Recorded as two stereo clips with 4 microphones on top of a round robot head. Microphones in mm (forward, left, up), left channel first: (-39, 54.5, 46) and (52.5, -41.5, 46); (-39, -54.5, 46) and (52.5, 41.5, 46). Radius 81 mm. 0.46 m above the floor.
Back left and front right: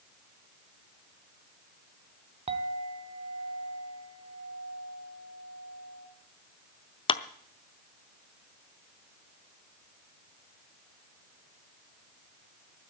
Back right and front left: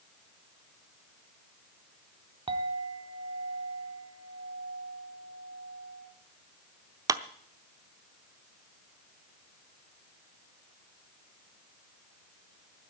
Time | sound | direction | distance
2.5 | a clink | straight ahead | 1.0 m
7.1 | a clap | 100° left | 0.7 m